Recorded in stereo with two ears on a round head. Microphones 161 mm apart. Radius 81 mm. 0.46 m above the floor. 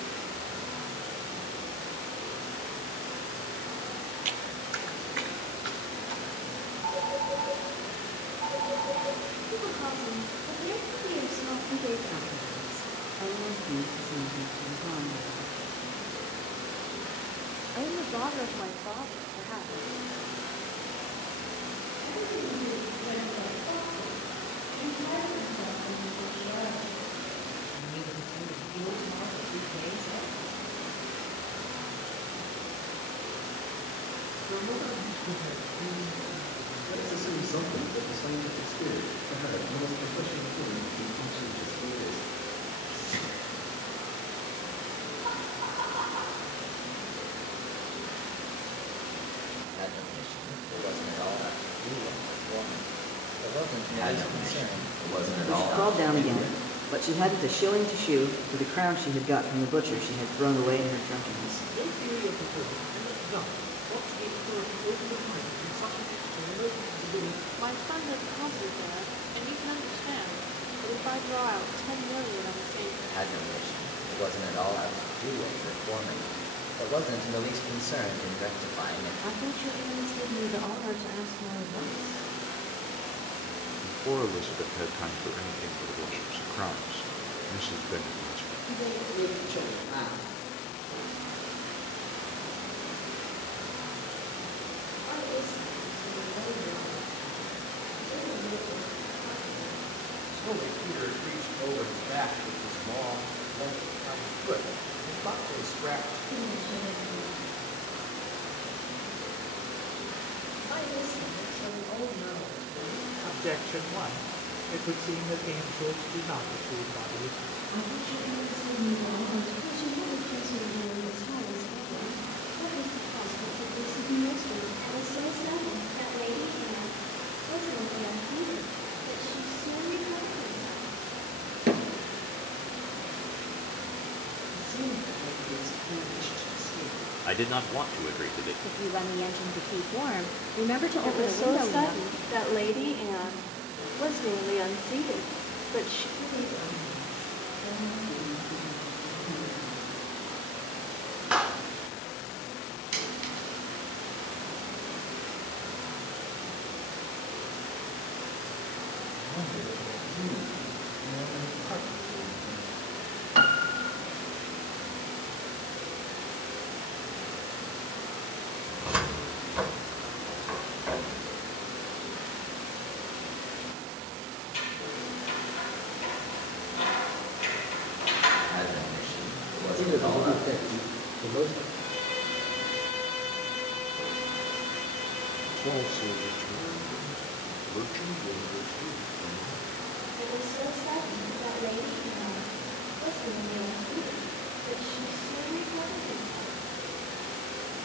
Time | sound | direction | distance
4.2 | footsteps | 50° right (ahead or behind) | 0.6 m
6.8 | a phone ringing | 50° right (ahead or behind) | 3 m
9.5 | a woman speaking | 25° right (ahead or behind) | 6 m
11.7 | a woman speaking | 15° right (ahead or behind) | 1.2 m
17.8 | a woman speaking | centre (ahead or behind) | 0.9 m
22.0 | a woman speaking | 50° left (ahead or behind) | 10 m
27.8 | a man speaking | 40° left (ahead or behind) | 2.5 m
34.5 | a man speaking | 65° right (ahead or behind) | 3 m
36.9 | a man speaking | 75° left (ahead or behind) | 5 m
42.9 | a whoosh | 40° right (ahead or behind) | 9.5 m
45.2 | laughter | 35° right (ahead or behind) | 3.5 m
49.7 | a man speaking | 35° right (ahead or behind) | 1.8 m
53.9 | a man speaking | 15° right (ahead or behind) | 3.5 m
55.5 | a man speaking | 15° right (ahead or behind) | 1.2 m
61.7 | a man speaking | 45° right (ahead or behind) | 1.8 m
67.6 | a woman speaking | 30° right (ahead or behind) | 1.1 m
73.0 | a man speaking | 20° left (ahead or behind) | 2 m
79.2 | a woman speaking | 15° right (ahead or behind) | 3 m
83.8 | a man speaking | centre (ahead or behind) | 0.7 m
88.7 | a man speaking | 65° left (ahead or behind) | 5.5 m
95.0 | a woman speaking | 35° left (ahead or behind) | 9 m
100.3 | a man speaking | 20° right (ahead or behind) | 3 m
106.3 | a woman speaking | 40° right (ahead or behind) | 5 m
110.6 | a woman speaking | 35° left (ahead or behind) | 4 m
113.2 | a man speaking | 15° right (ahead or behind) | 1.0 m
117.7 | a woman speaking | 60° right (ahead or behind) | 5 m
119.6 | a woman speaking | 40° left (ahead or behind) | 3 m
124.8 | a woman speaking | 65° right (ahead or behind) | 7.5 m
131.7 | hammering | 55° right (ahead or behind) | 2.5 m
134.5 | a woman speaking | 35° right (ahead or behind) | 4.5 m
137.2 | a man speaking | 15° left (ahead or behind) | 0.7 m
138.6 | a woman speaking | 15° left (ahead or behind) | 0.7 m
141.0 | a woman speaking | 10° left (ahead or behind) | 1.1 m
146.2 | a woman speaking | 65° left (ahead or behind) | 6.5 m
151.3 | a clap | 5° right (ahead or behind) | 0.7 m
152.9 | a dropped coin | 55° right (ahead or behind) | 1.3 m
159.1 | a man speaking | 5° left (ahead or behind) | 2.5 m
163.3 | a piano | 35° right (ahead or behind) | 0.6 m
168.7 | a cupboard door | 10° right (ahead or behind) | 0.6 m
174.5 | scissors | 45° left (ahead or behind) | 8.5 m
178.4 | a man speaking | 20° right (ahead or behind) | 9 m
179.8 | a man speaking | 30° right (ahead or behind) | 4 m
181.7 | a violin | 40° left (ahead or behind) | 2 m
185.4 | a man speaking | 30° left (ahead or behind) | 1.0 m
190.2 | a woman speaking | 55° right (ahead or behind) | 10 m